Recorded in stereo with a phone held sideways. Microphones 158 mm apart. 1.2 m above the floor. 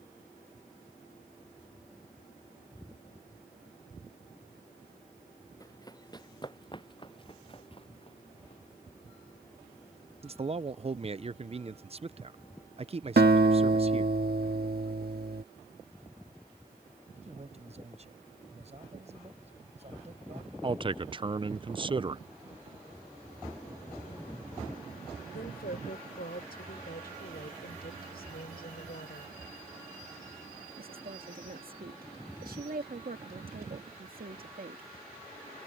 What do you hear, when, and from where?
5.6 s running footsteps: 25° left (ahead or behind); by 8.6 s 40° left (ahead or behind)
10.2 s a man speaking: 40° right (ahead or behind)
13.2 s a guitar: 85° right
17.2 s a man speaking: 45° right (ahead or behind)
20.6 s a man speaking: 35° right (ahead or behind)
25.3 s a woman speaking: 85° left
30.8 s a woman speaking: 70° right (ahead or behind)